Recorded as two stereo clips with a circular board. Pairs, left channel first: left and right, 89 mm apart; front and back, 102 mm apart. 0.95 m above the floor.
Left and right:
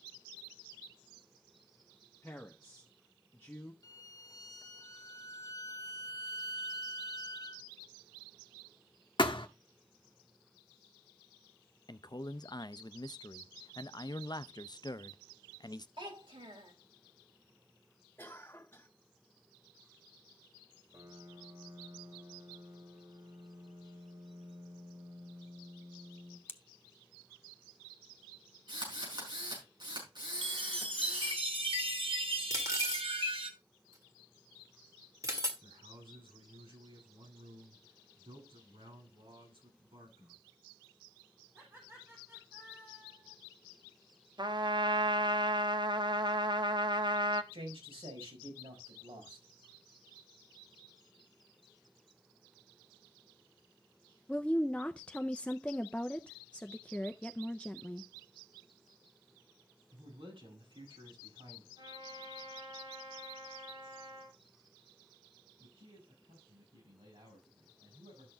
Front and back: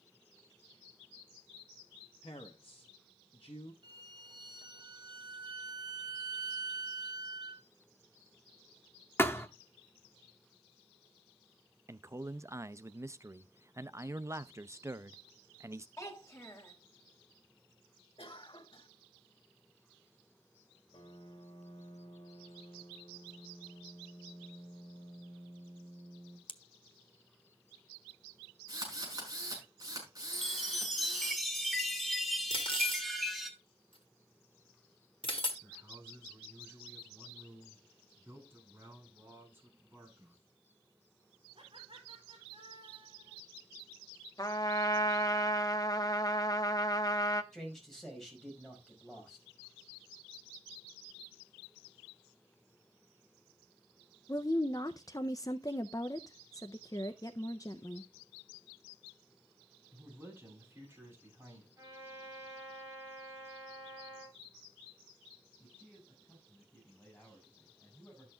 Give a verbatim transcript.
Paris, Jew. And Colin's eyes with mystery and iron laughter stirred, and he Enter. Their houses were usually of one room, built of round logs with bark on. Strange to say, she did not get lost. Will you not tell me something about it? Said the curate, yet more gently. In religion, the future is behind it. The key is accustomed to keeping late hours, and whoever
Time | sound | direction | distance
2.2 | a man speaking | 25° left | 1.0 m
3.8 | a violin | 135° left | 0.7 m
9.2 | a thud | 65° left | 0.8 m
11.9 | a man speaking | 120° left | 0.5 m
16.0 | a child speaking | 60° right | 2.5 m
18.2 | a cough | 25° left | 2.0 m
20.9 | a piano | 35° right | 1.9 m
26.5 | a pop | 30° left | 0.6 m
28.7 | a drill | 125° right | 5 m
30.3 | a chime | 90° right | 1.7 m
32.5 | cutlery clinking | 35° right | 1.8 m
35.6 | a man speaking | 110° right | 9 m
41.5 | laughter | 150° right | 4 m
44.4 | a trumpet | 55° right | 0.7 m
47.5 | a man speaking | 85° right | 5 m
54.3 | a woman speaking | 20° left | 0.5 m
59.9 | a man speaking | 110° right | 8 m
61.8 | a trumpet | 120° right | 5 m
65.6 | a man speaking | 70° right | 6 m